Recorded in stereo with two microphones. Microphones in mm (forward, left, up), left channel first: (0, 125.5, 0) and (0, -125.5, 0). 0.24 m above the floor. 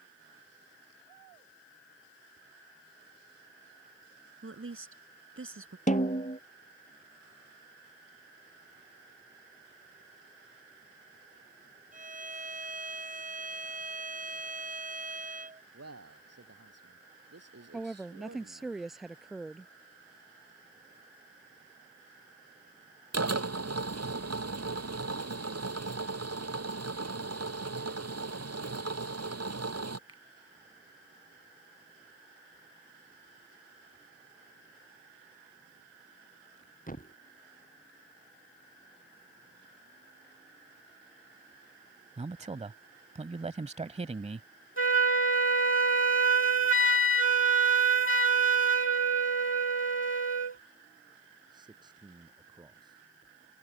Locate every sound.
4.4 s a woman speaking: 60° right (ahead or behind)
5.9 s a snare drum: 30° left (ahead or behind)
11.9 s a violin: 30° right (ahead or behind)
15.7 s a man speaking: 75° right (ahead or behind)
17.7 s a woman speaking: centre (ahead or behind)
23.1 s a drill: 75° right (ahead or behind)
30.1 s a finger snap: 65° left (ahead or behind)
36.9 s a thud: 30° left (ahead or behind)
42.2 s a man speaking: 25° right (ahead or behind)
44.8 s a flute: 50° left (ahead or behind)
51.5 s a man speaking: 15° right (ahead or behind)